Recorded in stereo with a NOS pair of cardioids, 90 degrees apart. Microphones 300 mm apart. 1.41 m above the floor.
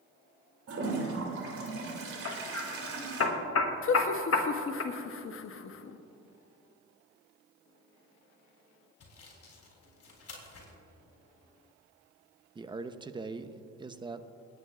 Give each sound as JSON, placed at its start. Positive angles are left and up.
{"t": 0.7, "sound": "a toilet flushing", "azimuth_deg": -50, "distance_m": 2.5}
{"t": 2.2, "sound": "hammering", "azimuth_deg": 50, "distance_m": 1.3}
{"t": 3.8, "sound": "laughter", "azimuth_deg": 45, "distance_m": 1.0}
{"t": 9.0, "sound": "sawing", "azimuth_deg": 55, "distance_m": 4.0}
{"t": 12.6, "sound": "a man speaking", "azimuth_deg": -15, "distance_m": 0.7}